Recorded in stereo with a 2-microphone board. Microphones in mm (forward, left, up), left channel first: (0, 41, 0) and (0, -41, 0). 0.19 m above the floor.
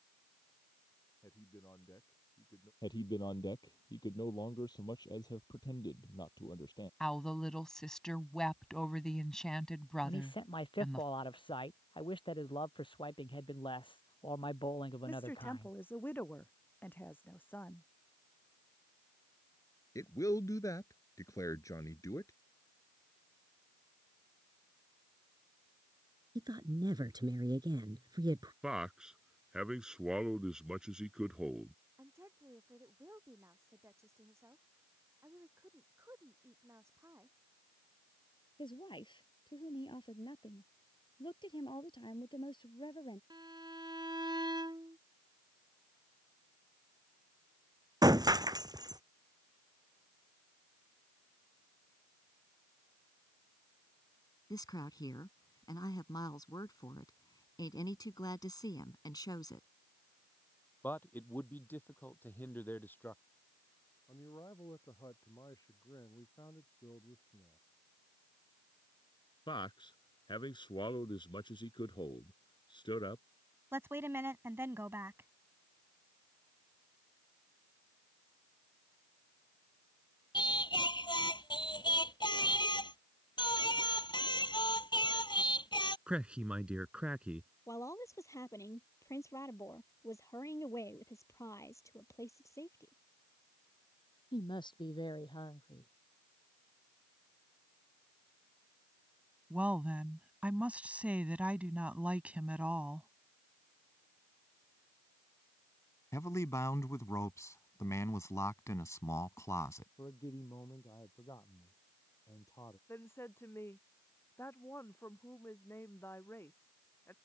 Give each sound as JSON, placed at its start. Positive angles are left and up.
{"t": 1.2, "sound": "a man speaking", "side_deg": 35}
{"t": 2.8, "sound": "a man speaking", "side_deg": 50}
{"t": 7.0, "sound": "a woman speaking", "side_deg": 5}
{"t": 10.0, "sound": "a man speaking", "side_deg": 65}
{"t": 15.1, "sound": "a woman speaking", "side_deg": 20}
{"t": 19.9, "sound": "a man speaking", "side_deg": 40}
{"t": 26.4, "sound": "a woman speaking", "side_deg": -50}
{"t": 28.6, "sound": "a man speaking", "side_deg": -10}
{"t": 32.0, "sound": "a woman speaking", "side_deg": -30}
{"t": 38.6, "sound": "a woman speaking", "side_deg": 60}
{"t": 43.3, "sound": "a violin", "side_deg": -55}
{"t": 48.0, "sound": "breaking glass", "side_deg": -45}
{"t": 54.5, "sound": "a woman speaking", "side_deg": 50}
{"t": 60.8, "sound": "a man speaking", "side_deg": 20}
{"t": 64.1, "sound": "a man speaking", "side_deg": 45}
{"t": 69.5, "sound": "a man speaking", "side_deg": 60}
{"t": 73.7, "sound": "a woman speaking", "side_deg": -30}
{"t": 80.3, "sound": "singing", "side_deg": 60}
{"t": 86.1, "sound": "a man speaking", "side_deg": -15}
{"t": 87.7, "sound": "a woman speaking", "side_deg": 35}
{"t": 94.3, "sound": "a woman speaking", "side_deg": 60}
{"t": 99.5, "sound": "a woman speaking", "side_deg": -15}
{"t": 106.1, "sound": "a man speaking", "side_deg": 35}
{"t": 110.0, "sound": "a man speaking", "side_deg": 40}
{"t": 112.9, "sound": "a woman speaking", "side_deg": 25}